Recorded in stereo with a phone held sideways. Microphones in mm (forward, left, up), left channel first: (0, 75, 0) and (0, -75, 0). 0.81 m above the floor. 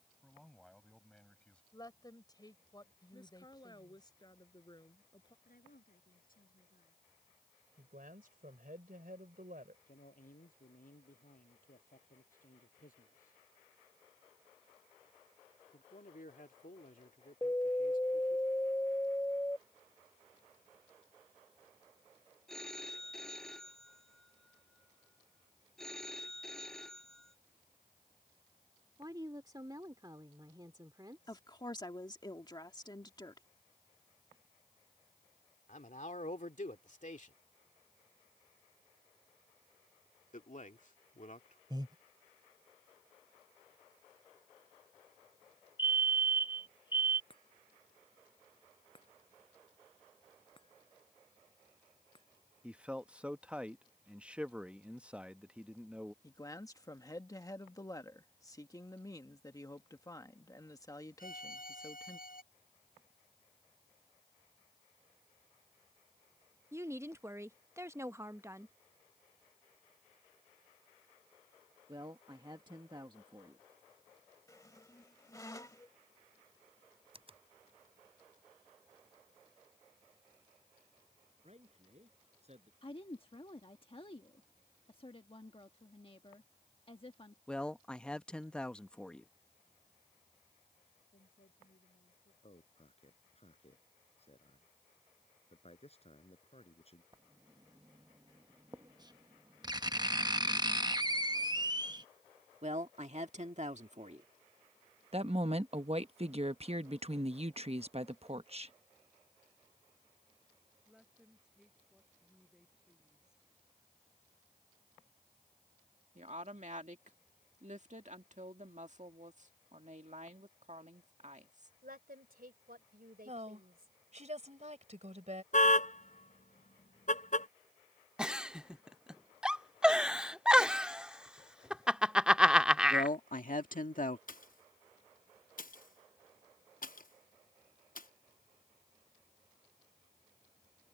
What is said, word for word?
For a long while, the old man refused. Let them take what view they please. Miss Carlyle whisked out of the room. But I won't, Agnes. Change my mind. He glanced from head to head of the letter. General Ames remained behind to effect an exchange of prisoners. Lord Guinevere had full leisure to report the case to the Why do you look so melancholy, my handsome prince? Of course I was ill-dressed and dirty. I'm an hour overdue at the station. At length, when Oct- He felt so tight and shivery inside that he didn't know. He glanced from head to head of the letter, seeking the means that he hoped to find, and the salutation he so tender. You needn't worry. There's no harm done. Well, I have ten thousand for you. Frankly, said the... I didn't throw it, I tell you, asserted one girl to her neighbor, as if on... Well, I have ten thousand for you. Oh, pocket, pocket, said I. But by this time, the party which had... Well, I have ten thousand for you. That moment, a white figure appeared between the yew trees by the porch. Let them take what view they please. The automatic lifted until the muzzle was on a line with Carling's eyes. Let them take what view they no, please. She doesn't like to go to bed. Well, I have ten thousand.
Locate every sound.
0.2 s a man speaking: centre (ahead or behind); by 1.6 s 10° left (ahead or behind)
1.7 s a woman speaking: 25° left (ahead or behind)
3.1 s a woman speaking: 30° left (ahead or behind)
5.5 s a woman speaking: 70° left (ahead or behind)
7.8 s a man speaking: 70° right (ahead or behind)
9.9 s a man speaking: 65° left (ahead or behind)
15.7 s a man speaking: 65° left (ahead or behind)
17.4 s an alarm: 15° left (ahead or behind)
22.5 s a phone ringing: 5° left (ahead or behind)
29.0 s a woman speaking: 30° right (ahead or behind)
31.3 s a woman speaking: 30° left (ahead or behind)
35.7 s a man speaking: 60° left (ahead or behind)
40.3 s a man speaking: 55° left (ahead or behind)
41.7 s breathing: 30° right (ahead or behind)
45.8 s a fire alarm: 30° left (ahead or behind)
47.3 s a chime: 35° left (ahead or behind)
52.6 s a man speaking: 5° right (ahead or behind)
56.2 s a man speaking: 25° left (ahead or behind)
61.2 s a violin: 70° left (ahead or behind)
66.7 s a woman speaking: 20° right (ahead or behind)
71.9 s a woman speaking: 30° right (ahead or behind)
74.5 s a squeak: 25° left (ahead or behind)
77.1 s a finger snap: 40° right (ahead or behind)
81.4 s a man speaking: 45° right (ahead or behind)
82.8 s a woman speaking: 35° left (ahead or behind)
87.5 s a woman speaking: 5° left (ahead or behind)
91.1 s a woman speaking: 65° left (ahead or behind)
92.4 s a man speaking: 45° left (ahead or behind)
97.1 s writing: 30° right (ahead or behind)
102.6 s a woman speaking: 50° right (ahead or behind)
105.1 s a woman speaking: 45° right (ahead or behind)
110.8 s a woman speaking: 5° right (ahead or behind)
116.2 s a woman speaking: 50° right (ahead or behind)
121.8 s a woman speaking: 80° right
123.2 s a woman speaking: 50° right (ahead or behind)
125.5 s a car horn: 55° left (ahead or behind)
128.2 s a giggle: 5° right (ahead or behind)
132.9 s a woman speaking: 65° left (ahead or behind)
134.3 s a pop: 65° left (ahead or behind)